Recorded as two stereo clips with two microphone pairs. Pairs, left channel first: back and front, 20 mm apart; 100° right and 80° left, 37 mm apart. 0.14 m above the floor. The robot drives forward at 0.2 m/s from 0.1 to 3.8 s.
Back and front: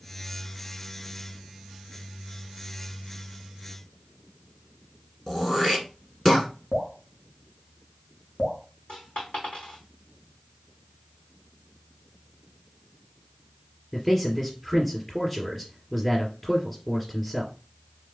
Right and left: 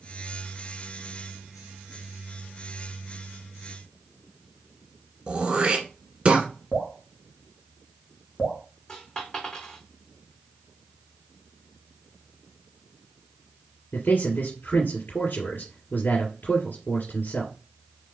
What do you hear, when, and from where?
5.3 s throat clearing: 125° left, 1.4 m
6.7 s dripping: 165° right, 2 m
8.9 s a dropped coin: 175° right, 2.5 m
13.9 s a man speaking: 95° right, 2.5 m